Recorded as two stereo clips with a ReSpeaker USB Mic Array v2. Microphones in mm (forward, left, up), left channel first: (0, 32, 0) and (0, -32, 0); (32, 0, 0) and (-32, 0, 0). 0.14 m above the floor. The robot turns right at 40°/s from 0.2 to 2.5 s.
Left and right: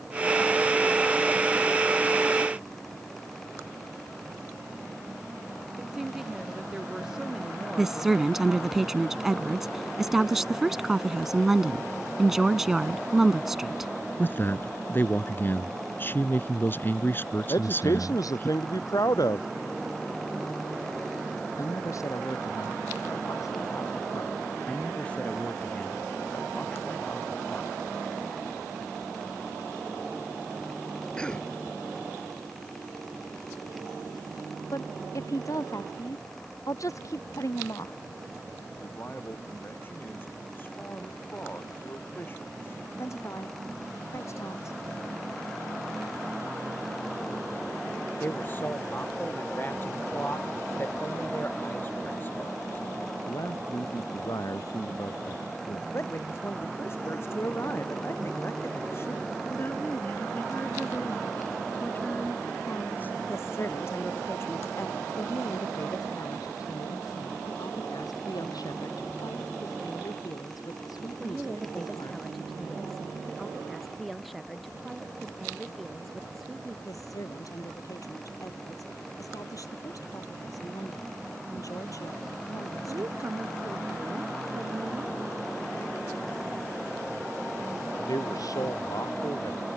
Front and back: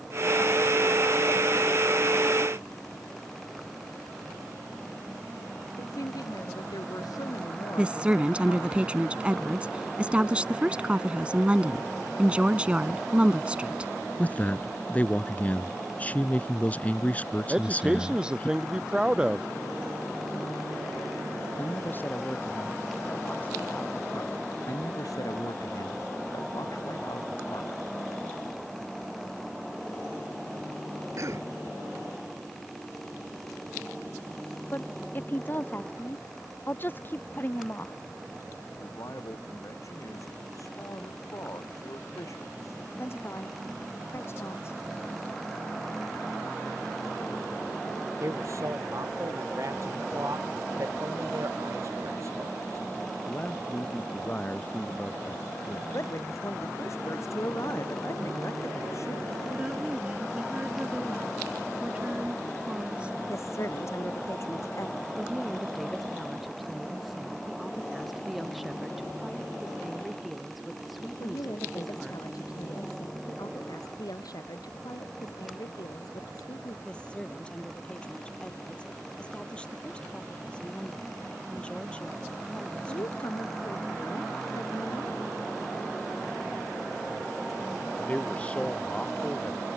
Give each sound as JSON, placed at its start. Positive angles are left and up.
{"t": 5.8, "sound": "a woman speaking", "azimuth_deg": -10}
{"t": 7.8, "sound": "a woman speaking", "azimuth_deg": -165}
{"t": 14.2, "sound": "a man speaking", "azimuth_deg": 55}
{"t": 17.5, "sound": "a man speaking", "azimuth_deg": 105}
{"t": 21.6, "sound": "a man speaking", "azimuth_deg": 60}
{"t": 24.7, "sound": "a man speaking", "azimuth_deg": 20}
{"t": 31.2, "sound": "a cough", "azimuth_deg": 160}
{"t": 34.7, "sound": "a woman speaking", "azimuth_deg": 55}
{"t": 38.8, "sound": "a man speaking", "azimuth_deg": 35}
{"t": 43.0, "sound": "a woman speaking", "azimuth_deg": 50}
{"t": 48.2, "sound": "a man speaking", "azimuth_deg": 145}
{"t": 53.3, "sound": "a man speaking", "azimuth_deg": 65}
{"t": 55.9, "sound": "a man speaking", "azimuth_deg": 40}
{"t": 59.5, "sound": "a woman speaking", "azimuth_deg": 120}
{"t": 63.3, "sound": "a woman speaking", "azimuth_deg": 40}
{"t": 65.2, "sound": "a woman speaking", "azimuth_deg": 95}
{"t": 71.2, "sound": "a woman speaking", "azimuth_deg": 0}
{"t": 76.8, "sound": "a woman speaking", "azimuth_deg": 75}
{"t": 82.9, "sound": "a woman speaking", "azimuth_deg": -35}
{"t": 88.1, "sound": "a man speaking", "azimuth_deg": 70}